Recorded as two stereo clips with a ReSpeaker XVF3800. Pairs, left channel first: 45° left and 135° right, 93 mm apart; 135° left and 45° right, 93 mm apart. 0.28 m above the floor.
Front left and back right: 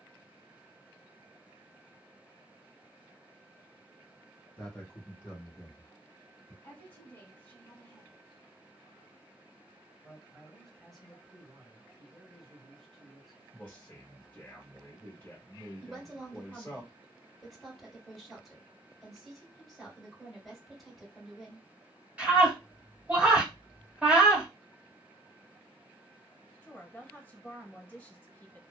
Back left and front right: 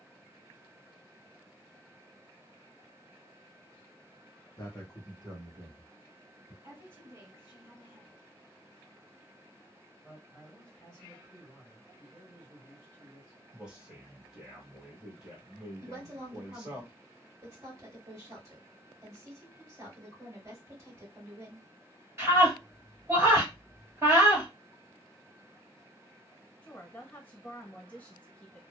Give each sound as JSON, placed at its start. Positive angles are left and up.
{"t": 4.6, "sound": "a man speaking", "azimuth_deg": 105, "distance_m": 1.0}
{"t": 6.6, "sound": "a woman speaking", "azimuth_deg": -10, "distance_m": 1.9}
{"t": 10.0, "sound": "a man speaking", "azimuth_deg": 135, "distance_m": 1.1}
{"t": 13.5, "sound": "a man speaking", "azimuth_deg": 15, "distance_m": 1.4}
{"t": 15.8, "sound": "a woman speaking", "azimuth_deg": -45, "distance_m": 1.5}
{"t": 22.2, "sound": "a scream", "azimuth_deg": -75, "distance_m": 1.5}
{"t": 26.6, "sound": "a woman speaking", "azimuth_deg": 80, "distance_m": 1.1}